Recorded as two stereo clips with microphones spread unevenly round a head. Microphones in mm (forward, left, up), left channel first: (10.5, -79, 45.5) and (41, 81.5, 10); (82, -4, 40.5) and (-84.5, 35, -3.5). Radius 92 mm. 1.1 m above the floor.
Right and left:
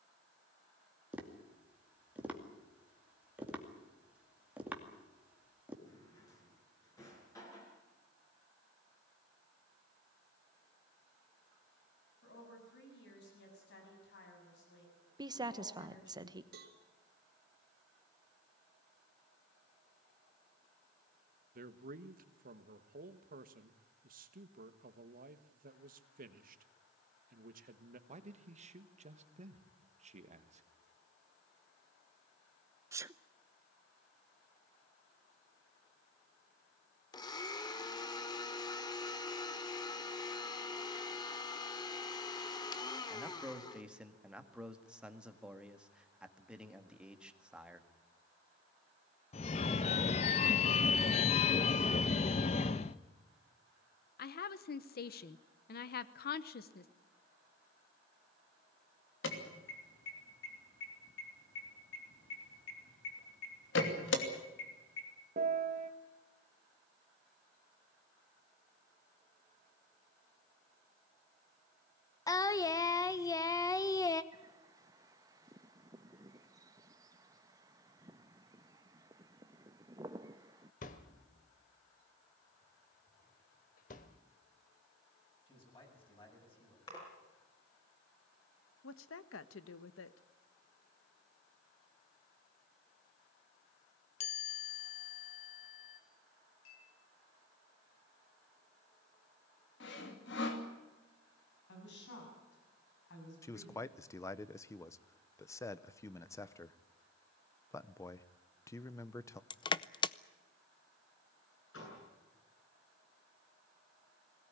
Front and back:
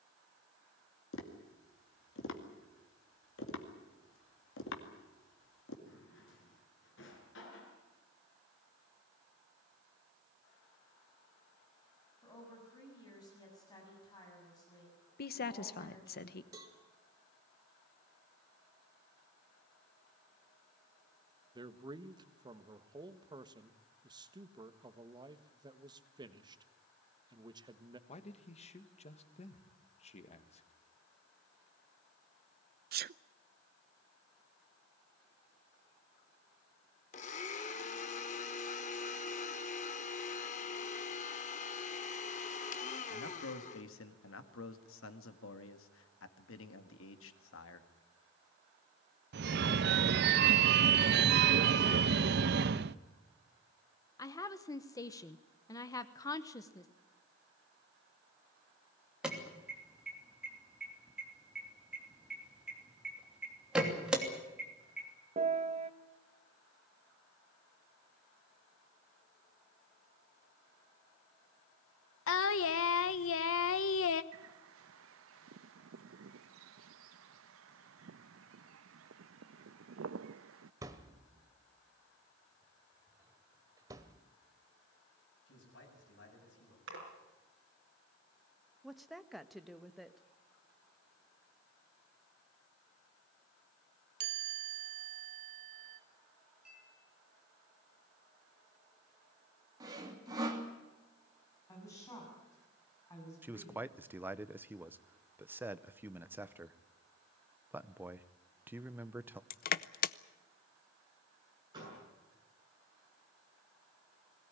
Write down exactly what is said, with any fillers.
For over three years he had studied tirelessly. "Be satisfied," said he. There breathed from her whole person the stupor of a life that was finished, and which had ne- Why did he shoot just then? She asked. And up rose Jason, and up rose the sons of Boreas at the bidding of the aged sire. I have a sensation, and I have consciousness. Oh yeah, yeah, yeah. She was quite as delighted as he was. What's that got to do with it? I was shocked. I was she was quite as delighted as he was, but said a few minutes after, "Button Boy, do you remember tell-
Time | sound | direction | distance
1.1 | tapping | straight ahead | 2.5 m
5.9 | a drawer | 35° right | 4.5 m
12.2 | a woman speaking | 85° right | 7.5 m
15.2 | a woman speaking | 25° left | 1.1 m
16.5 | a cowbell | 100° left | 2.5 m
21.6 | a man speaking | 105° left | 1.4 m
28.1 | a man speaking | 45° left | 1.6 m
32.9 | a sneeze | 150° left | 0.5 m
37.1 | a blender | 45° right | 1.1 m
43.1 | a man speaking | 5° right | 1.9 m
49.3 | a phone ringing | 155° right | 0.5 m
54.2 | a woman speaking | 90° right | 0.9 m
59.2 | an alarm | 115° right | 3 m
65.4 | a piano | 120° left | 1.5 m
72.3 | singing | 25° right | 0.8 m
74.3 | a bird | 155° left | 0.5 m
80.8 | a thud | 115° right | 1.2 m
85.5 | a man speaking | 40° right | 7.5 m
86.9 | a splash | 170° right | 5.5 m
88.8 | a woman speaking | 105° right | 0.9 m
94.2 | a chime | 160° right | 1.2 m
96.7 | a clink | 105° right | 9.5 m
99.8 | sawing | 130° right | 2.5 m
101.7 | a woman speaking | 85° right | 7 m
103.4 | a man speaking | straight behind | 0.7 m
109.5 | crushing | 40° right | 0.6 m
111.7 | a door slam | 125° right | 9 m